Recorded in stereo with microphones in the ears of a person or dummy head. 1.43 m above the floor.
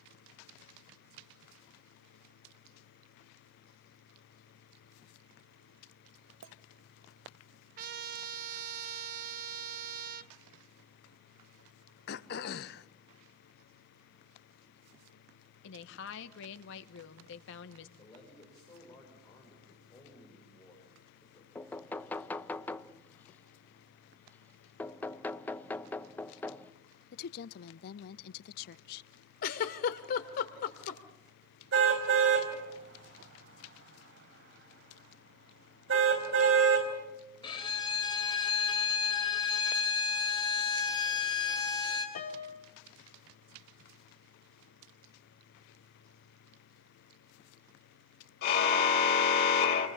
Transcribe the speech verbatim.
In a high gray and white room, they found Miss The levy of so large an army could only war. The two gentlemen then went into the church.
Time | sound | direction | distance
6.4 | a clink | 65° right (ahead or behind) | 0.8 m
7.8 | a trumpet | 55° right (ahead or behind) | 1.2 m
12.1 | throat clearing | 60° left (ahead or behind) | 1.0 m
15.6 | a woman speaking | 70° left (ahead or behind) | 1.4 m
18.0 | a man speaking | 20° left (ahead or behind) | 5.5 m
21.6 | knocking | 10° left (ahead or behind) | 0.8 m
27.1 | a woman speaking | 55° left (ahead or behind) | 0.7 m
29.4 | a giggle | 55° left (ahead or behind) | 1.8 m
31.7 | a car horn | 75° right (ahead or behind) | 4.5 m
37.4 | a violin | 30° left (ahead or behind) | 3 m
42.1 | a piano | 55° left (ahead or behind) | 2 m
48.4 | a car horn | 65° left (ahead or behind) | 4 m